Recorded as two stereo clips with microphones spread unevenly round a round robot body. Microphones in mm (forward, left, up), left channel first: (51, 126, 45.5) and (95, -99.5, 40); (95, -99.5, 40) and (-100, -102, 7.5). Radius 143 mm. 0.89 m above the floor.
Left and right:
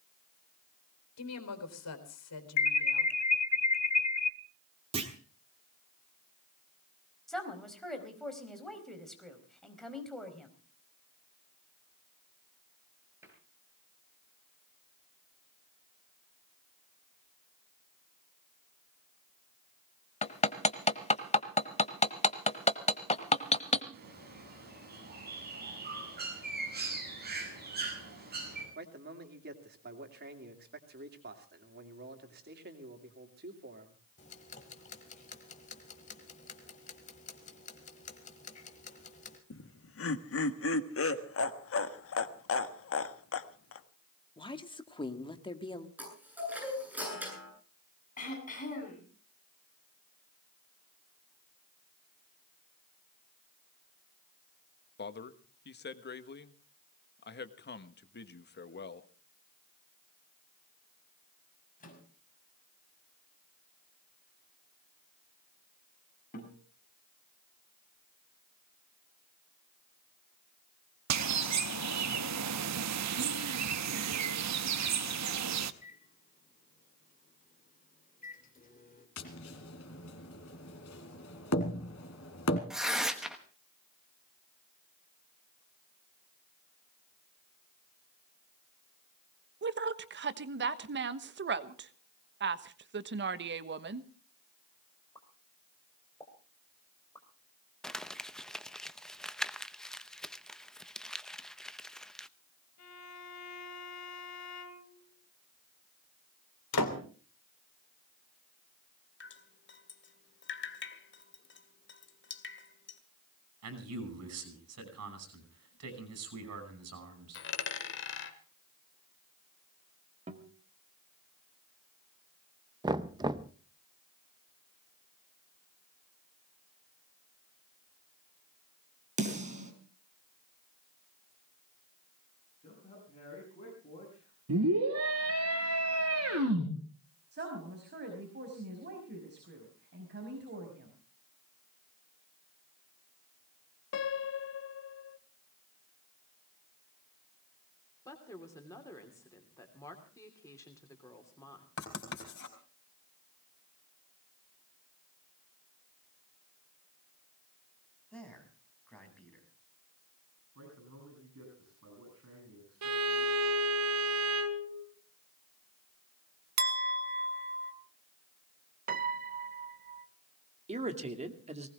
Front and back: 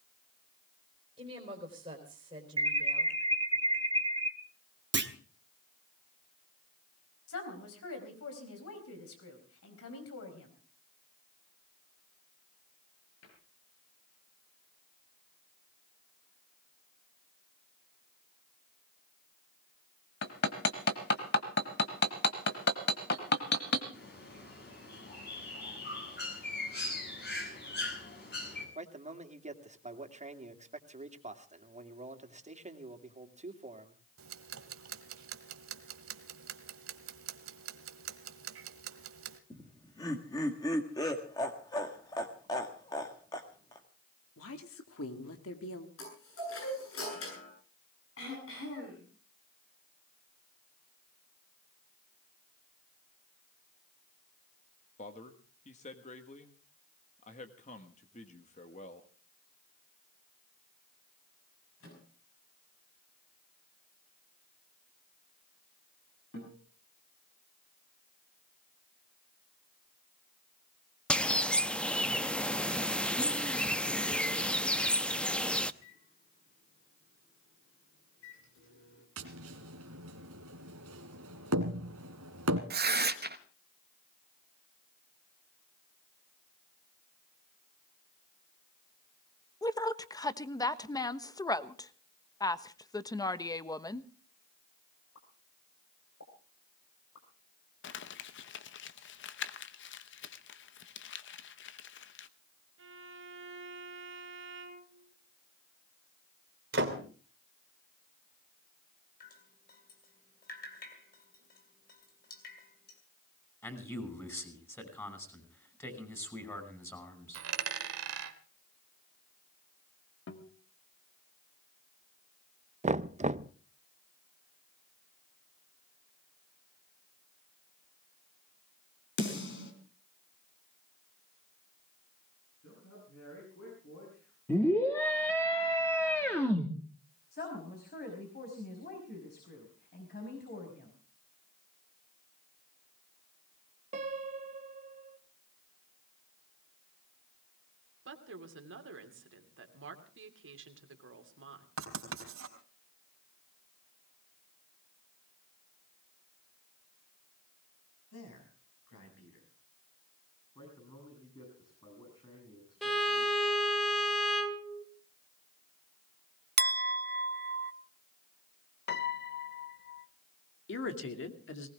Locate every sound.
1.2 s a woman speaking: 110° left, 4 m
2.6 s an alarm: 110° left, 1.1 m
4.9 s a clunk: 150° right, 1.2 m
7.3 s a woman speaking: 15° left, 4.5 m
13.2 s a cupboard door: straight ahead, 6.5 m
20.2 s hammering: 40° left, 1.3 m
23.9 s a bird: 30° right, 8 m
28.8 s a man speaking: 130° right, 2.5 m
34.2 s ticking: 165° left, 1.1 m
39.5 s laughter: 80° left, 1.6 m
44.4 s a woman speaking: 30° left, 2 m
46.0 s a chime: 5° left, 10 m
48.2 s throat clearing: 45° left, 10 m
55.0 s a man speaking: 65° left, 1.5 m
61.8 s a microwave: 45° left, 6.5 m
66.3 s a guitar: 50° left, 8 m
71.1 s a bird: 85° right, 0.8 m
75.8 s a microwave: 45° left, 3.5 m
79.2 s tapping: 145° left, 2 m
82.7 s tearing paper: 165° right, 1.1 m
89.6 s a woman speaking: 75° right, 1.2 m
95.2 s a pop: 25° left, 4 m
97.8 s crumpling: 15° left, 1.0 m
102.8 s a violin: 135° left, 2.5 m
106.7 s a door slam: 130° left, 2.5 m
109.2 s dripping: 60° left, 1.7 m
113.6 s a man speaking: 75° right, 5.5 m
117.3 s a dropped coin: 155° left, 1.2 m
120.3 s a guitar: 15° right, 1.7 m
122.8 s knocking: 145° right, 0.6 m
129.2 s a snare drum: 20° right, 4 m
132.6 s a man speaking: 40° left, 9 m
134.5 s a scream: 80° right, 2 m
137.3 s a woman speaking: 35° right, 5.5 m
143.9 s a piano: 130° left, 0.6 m
148.1 s a woman speaking: straight behind, 2.5 m
151.8 s writing: 155° left, 4 m
158.1 s a man speaking: 15° left, 7.5 m
160.6 s a man speaking: 65° right, 9.5 m
162.8 s a violin: 85° right, 2.5 m
166.6 s a clink: 135° right, 0.7 m
168.9 s a piano: 35° right, 0.7 m
170.7 s a man speaking: 20° right, 2.5 m